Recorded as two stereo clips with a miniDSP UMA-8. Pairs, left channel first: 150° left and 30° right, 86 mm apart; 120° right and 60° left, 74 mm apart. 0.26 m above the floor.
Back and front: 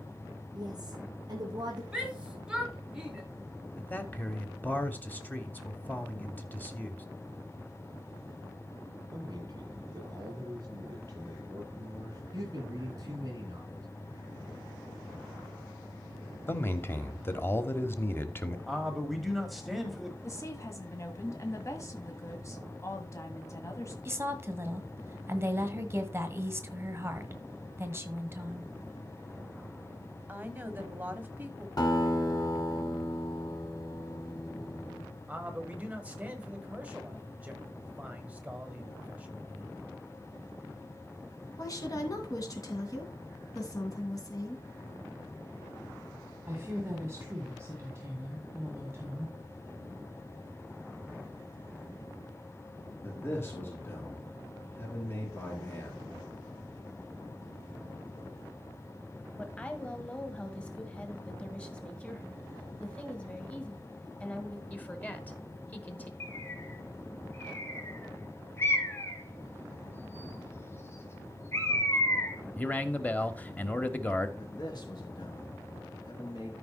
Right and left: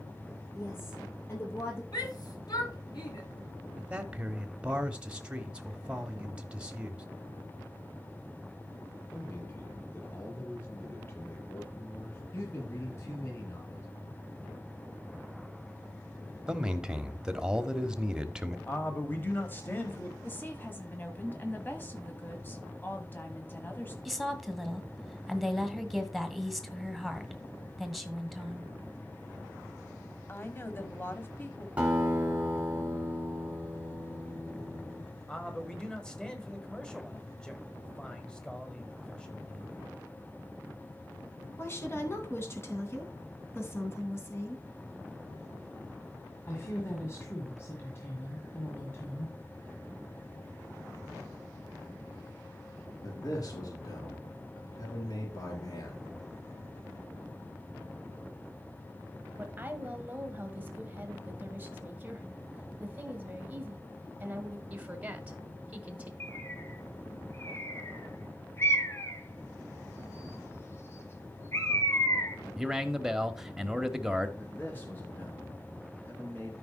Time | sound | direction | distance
0.5 | a woman speaking | 65° right | 7.5 m
1.9 | a shout | 110° right | 3.5 m
3.8 | a man speaking | 110° left | 1.0 m
9.1 | a man speaking | 70° right | 7 m
12.3 | a man speaking | 75° right | 7.5 m
16.5 | a man speaking | 125° left | 1.0 m
18.7 | a man speaking | 120° right | 1.3 m
20.2 | a woman speaking | 170° right | 1.8 m
24.1 | a woman speaking | 35° right | 1.5 m
30.3 | a woman speaking | 85° right | 1.2 m
31.8 | a guitar | 125° left | 2.5 m
35.3 | a man speaking | 65° right | 1.6 m
41.6 | a woman speaking | 170° right | 3 m
46.5 | a woman speaking | 80° right | 1.9 m
53.0 | a man speaking | 145° right | 4 m
59.4 | a woman speaking | 90° left | 1.7 m
64.7 | a woman speaking | 100° left | 1.4 m
66.2 | a bird | 160° right | 1.8 m
72.6 | a man speaking | 130° left | 0.9 m
74.4 | a man speaking | straight behind | 4 m